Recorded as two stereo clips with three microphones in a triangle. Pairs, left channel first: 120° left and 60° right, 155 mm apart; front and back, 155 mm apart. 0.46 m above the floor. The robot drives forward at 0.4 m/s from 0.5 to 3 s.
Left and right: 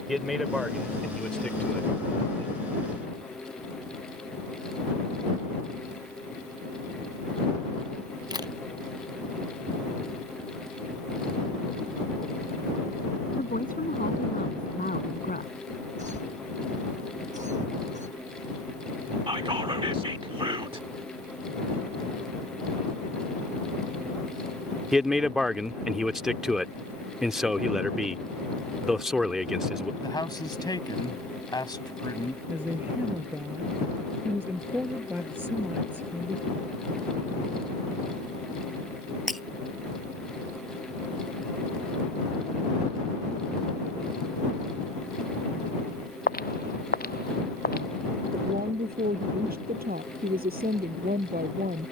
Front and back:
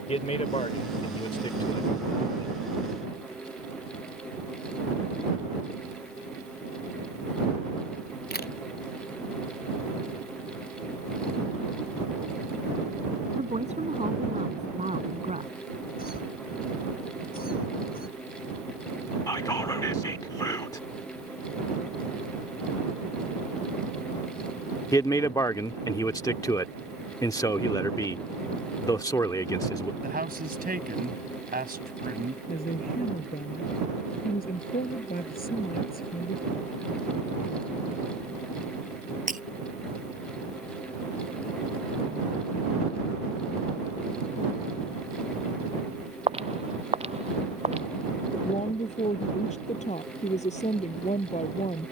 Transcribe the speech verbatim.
He had made a bargain, and he would stick to it. The voice from the hallway was loud and gruff. I call this food. He had made a bargain, and he would stick to it, and so he let her be, though sorely against his will. The house is taken, asked Britain. As they hammered down, he was imported by the Semites from before. Long before he reached the top, he was ascending one by one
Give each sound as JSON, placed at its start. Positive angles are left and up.
{"t": 0.1, "sound": "a man speaking", "azimuth_deg": 30}
{"t": 8.3, "sound": "a camera shutter", "azimuth_deg": 5}
{"t": 13.4, "sound": "a woman speaking", "azimuth_deg": 140}
{"t": 16.0, "sound": "a cough", "azimuth_deg": -20}
{"t": 19.3, "sound": "whispering", "azimuth_deg": -45}
{"t": 24.9, "sound": "a man speaking", "azimuth_deg": 25}
{"t": 30.0, "sound": "a man speaking", "azimuth_deg": -175}
{"t": 32.5, "sound": "a woman speaking", "azimuth_deg": 20}
{"t": 39.3, "sound": "breaking glass", "azimuth_deg": -150}
{"t": 46.3, "sound": "footsteps", "azimuth_deg": 130}
{"t": 48.3, "sound": "a woman speaking", "azimuth_deg": -45}